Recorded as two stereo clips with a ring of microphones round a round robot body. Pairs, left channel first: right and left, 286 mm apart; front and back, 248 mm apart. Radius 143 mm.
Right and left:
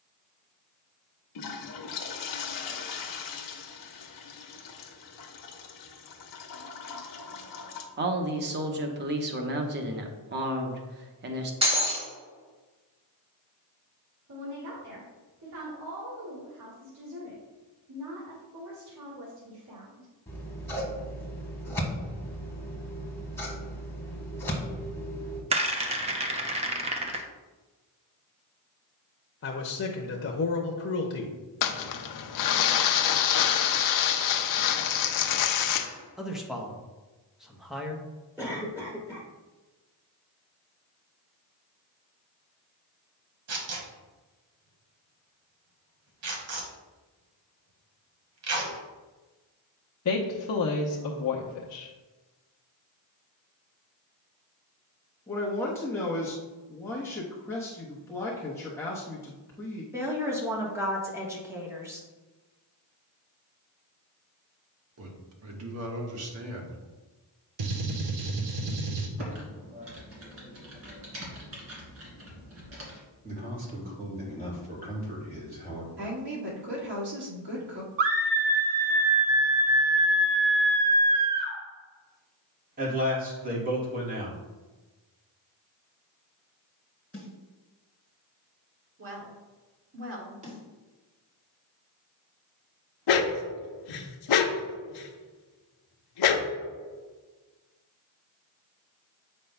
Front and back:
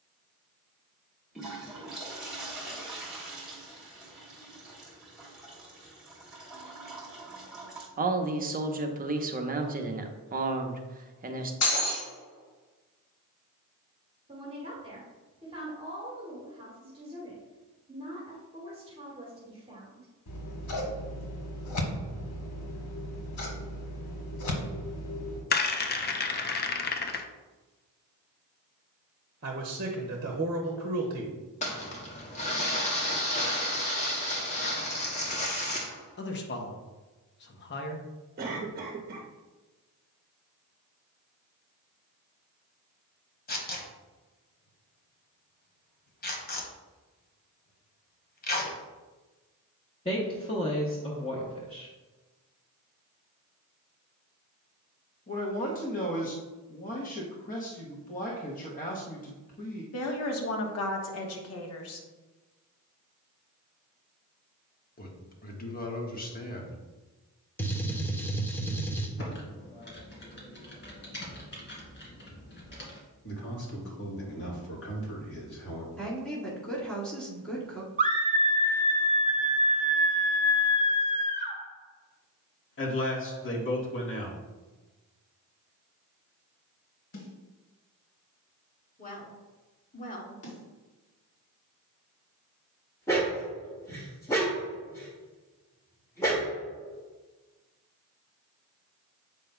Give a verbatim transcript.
All these soldier police were mounted and armed, and their But when they got there, they found all of the little houses deserted. Not a forest child was to be found. I was sickened at the horrible cruelty. Others followed, some higher, Baked fillets of whitefish. What I want to know is, why should Cresty the flycatcher ask me to please? Failure is one of God's educators. But I do not understand. The cost of clothing enough for comfort is, however... Hang me, but good houses and good cook... At last they both went out. Well, well...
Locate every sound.
1.4 s a toilet flushing: 90° right, 1.0 m
8.0 s a man speaking: 135° left, 0.8 m
11.6 s breaking glass: 20° left, 2 m
14.3 s a woman speaking: 115° left, 2 m
20.3 s scissors: 10° right, 1.6 m
25.5 s a rattle: 30° left, 0.6 m
29.4 s a man speaking: 130° right, 0.7 m
31.6 s crumpling: 70° right, 0.6 m
36.2 s a man speaking: straight ahead, 0.8 m
38.4 s a cough: 170° left, 0.9 m
43.5 s tearing paper: 50° left, 1.3 m
50.0 s a woman speaking: 70° right, 0.8 m
55.3 s a man speaking: 15° right, 0.9 m
59.9 s a woman speaking: 10° left, 1.2 m
65.0 s a man speaking: 55° left, 1.4 m
67.6 s a gunshot: 80° left, 1.0 m
69.2 s typing on a keyboard: 45° left, 2.5 m
73.2 s a man speaking: 30° left, 3 m
76.0 s a woman speaking: 85° left, 1.8 m
78.0 s a scream: 125° left, 1.9 m
82.8 s a man speaking: 30° left, 1.8 m
87.1 s a snare drum: 5° right, 2 m
89.0 s a woman speaking: 50° left, 1.8 m
90.4 s a snare drum: 25° left, 2.5 m
93.1 s a dog barking: 80° right, 0.8 m